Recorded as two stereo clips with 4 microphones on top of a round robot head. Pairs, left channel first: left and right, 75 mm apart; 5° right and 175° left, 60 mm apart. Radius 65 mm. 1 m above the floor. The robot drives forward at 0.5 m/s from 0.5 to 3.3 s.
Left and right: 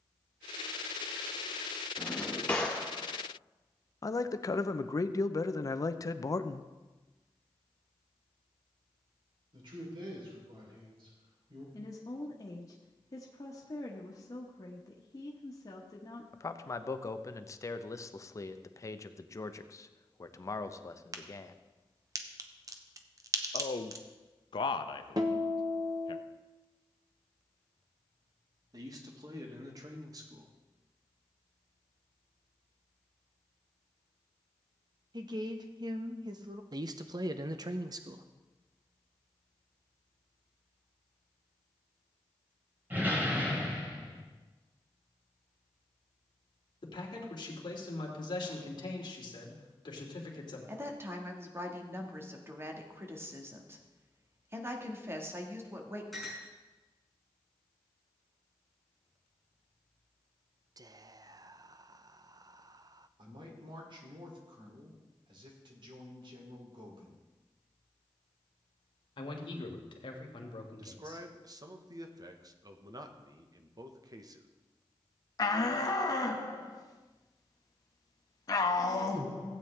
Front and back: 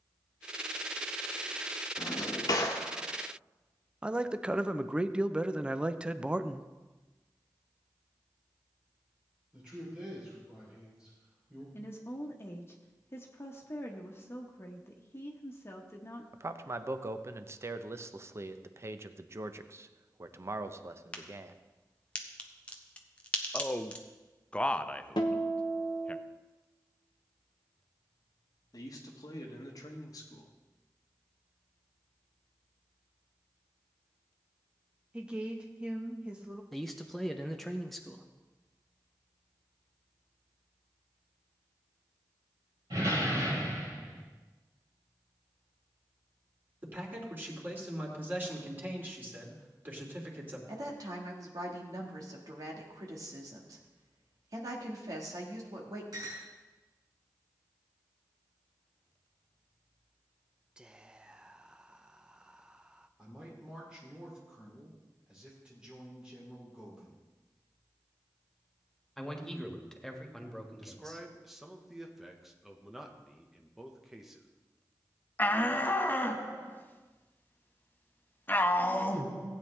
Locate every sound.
2.0 s a drawer: 10° left, 1.8 m; by 2.9 s 15° left, 1.3 m
4.0 s a man speaking: 105° left, 0.6 m
9.5 s a man speaking: 110° right, 3 m
11.7 s a woman speaking: 45° left, 1.0 m
16.3 s a man speaking: 135° left, 0.8 m
21.1 s a crack: 70° right, 1.0 m
23.5 s a man speaking: 65° left, 0.6 m
25.2 s a guitar: 35° right, 0.9 m
28.7 s a man speaking: 45° right, 1.4 m
35.1 s a woman speaking: 115° right, 1.2 m
36.7 s a man speaking: 95° right, 0.6 m
42.9 s a door slam: 155° right, 4.5 m
46.8 s a man speaking: 115° left, 2.5 m
50.7 s a woman speaking: 150° right, 1.6 m
56.1 s a clink: straight behind, 6 m
60.8 s whispering: 115° right, 0.6 m
63.2 s a man speaking: 110° right, 2.5 m
69.2 s a man speaking: 75° left, 1.7 m
70.8 s a man speaking: 100° right, 1.1 m
75.4 s a shout: 50° left, 1.5 m